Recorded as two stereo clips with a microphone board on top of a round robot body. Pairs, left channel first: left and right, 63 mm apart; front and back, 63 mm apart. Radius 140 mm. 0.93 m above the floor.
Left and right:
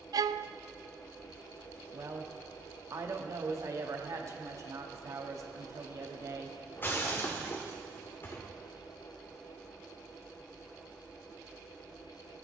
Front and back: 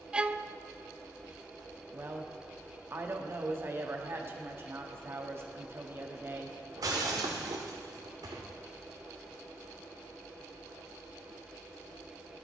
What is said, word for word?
Well, I don't know as I ever had too much in office hours until the other day.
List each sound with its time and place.
0.1 s a violin: 105° right, 0.5 m
1.9 s a woman speaking: 130° right, 1.8 m
6.8 s breaking glass: 150° left, 1.2 m